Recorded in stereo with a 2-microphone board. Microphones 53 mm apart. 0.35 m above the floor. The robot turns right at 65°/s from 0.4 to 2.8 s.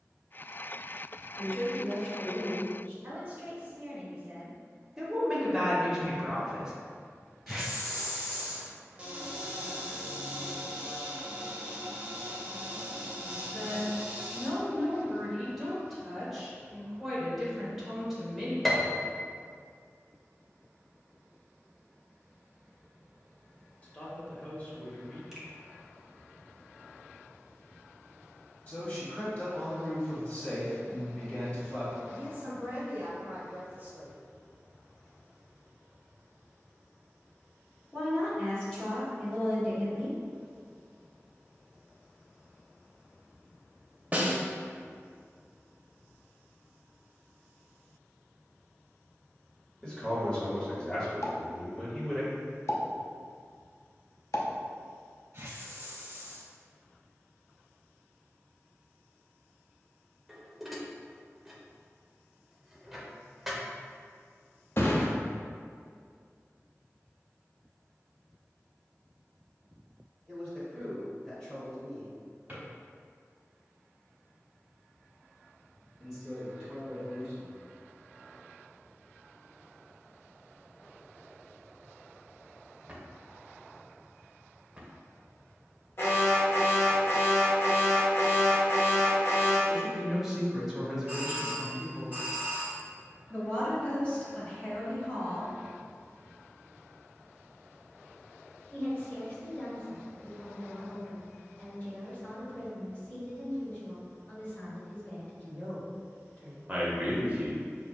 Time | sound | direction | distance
1.4 | a woman speaking | 45° right | 1.6 m
3.0 | a woman speaking | 30° right (ahead or behind) | 1.5 m
5.0 | a woman speaking | 10° right (ahead or behind) | 1.0 m
7.5 | a hiss | centre (ahead or behind) | 1.4 m
9.0 | a cupboard door | 25° right (ahead or behind) | 0.8 m
13.5 | a woman speaking | centre (ahead or behind) | 1.1 m
18.6 | a piano | 5° left (ahead or behind) | 0.5 m
23.8 | a man speaking | 30° left (ahead or behind) | 1.1 m
25.3 | a finger snap | 10° right (ahead or behind) | 1.0 m
28.7 | a man speaking | 25° left (ahead or behind) | 1.6 m
32.1 | a woman speaking | 35° right (ahead or behind) | 1.1 m
37.9 | a woman speaking | 15° left (ahead or behind) | 1.8 m
44.1 | a snare drum | 30° right (ahead or behind) | 0.6 m
49.8 | a man speaking | 20° left (ahead or behind) | 1.2 m
51.2 | a pop | 75° left (ahead or behind) | 0.6 m
55.3 | a hiss | 55° right (ahead or behind) | 1.0 m
60.3 | dishes clattering | 5° right (ahead or behind) | 0.6 m
64.8 | a thud | 45° left (ahead or behind) | 0.7 m
70.3 | a man speaking | 10° left (ahead or behind) | 1.6 m
72.5 | a drawer | 30° right (ahead or behind) | 1.4 m
76.0 | a man speaking | 5° right (ahead or behind) | 1.5 m
82.9 | a drawer | 20° right (ahead or behind) | 0.6 m
86.0 | an alarm | 55° left (ahead or behind) | 1.1 m
89.7 | a man speaking | 10° right (ahead or behind) | 1.0 m
91.1 | a doorbell | 25° right (ahead or behind) | 1.5 m
93.3 | a woman speaking | 25° left (ahead or behind) | 1.5 m
98.7 | a woman speaking | 25° left (ahead or behind) | 1.8 m
105.4 | a woman speaking | 30° left (ahead or behind) | 1.8 m
106.7 | a man speaking | 25° right (ahead or behind) | 0.9 m